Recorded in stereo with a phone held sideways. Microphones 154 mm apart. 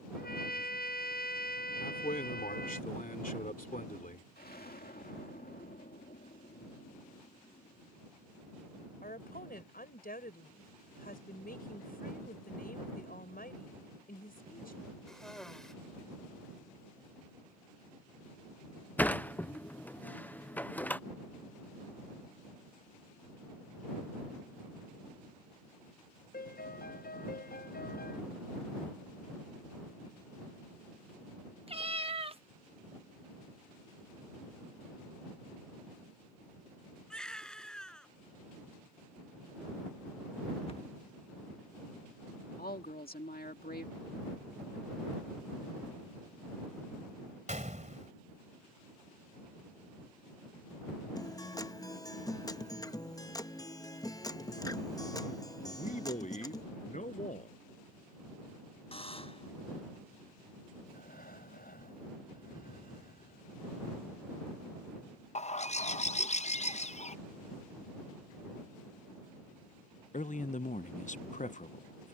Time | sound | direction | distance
0.1 | a trumpet | 85° left | ?
1.8 | a man speaking | 65° left (ahead or behind) | ?
4.3 | an explosion | 85° left | ?
9.0 | a woman speaking | 75° left (ahead or behind) | ?
15.1 | a cough | 5° left (ahead or behind) | ?
19.0 | a sliding door | 10° left (ahead or behind) | ?
26.3 | a piano | 75° left (ahead or behind) | ?
31.7 | a cat meowing | 40° right (ahead or behind) | ?
37.1 | a baby crying | 5° left (ahead or behind) | ?
40.7 | a cupboard door | 40° left (ahead or behind) | ?
42.6 | a woman speaking | 80° left | ?
47.5 | a gunshot | 55° right (ahead or behind) | ?
51.1 | a guitar | 25° left (ahead or behind) | ?
55.6 | a man speaking | 55° left (ahead or behind) | ?
58.9 | a buzzer | 40° left (ahead or behind) | ?
60.9 | breathing | 75° left (ahead or behind) | ?
65.3 | a bird | 50° left (ahead or behind) | ?
70.1 | a man speaking | 55° left (ahead or behind) | ?